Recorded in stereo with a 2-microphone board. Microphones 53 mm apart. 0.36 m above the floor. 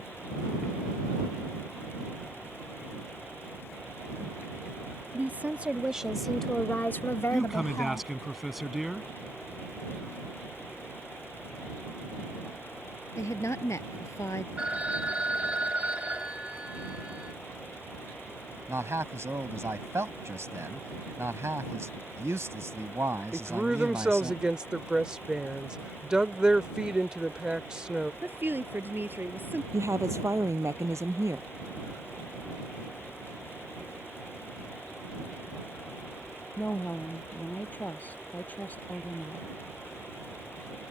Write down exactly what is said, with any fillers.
These censored wishes seem to arise from a veritable You coming to ask him, Professor dear? They had not met for five... Not half as old as I felt just then, not half as uselessly wise as I threw themselves myself. against their breastbands, dug their feet into the packed snow. The feeling for Dmitri was simple. You have his firing mechanism here. No, Helen, when I trust, I trust overnight.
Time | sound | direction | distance
5.1 | a woman speaking | 30° right (ahead or behind) | ?
7.3 | a man speaking | centre (ahead or behind) | ?
13.2 | a woman speaking | 55° left (ahead or behind) | ?
14.6 | a phone ringing | 20° right (ahead or behind) | ?
18.7 | a man speaking | 55° right (ahead or behind) | ?
23.3 | a woman speaking | 15° right (ahead or behind) | ?
28.2 | a woman speaking | 40° right (ahead or behind) | ?
29.7 | a woman speaking | 60° right (ahead or behind) | ?
36.6 | a woman speaking | 30° left (ahead or behind) | ?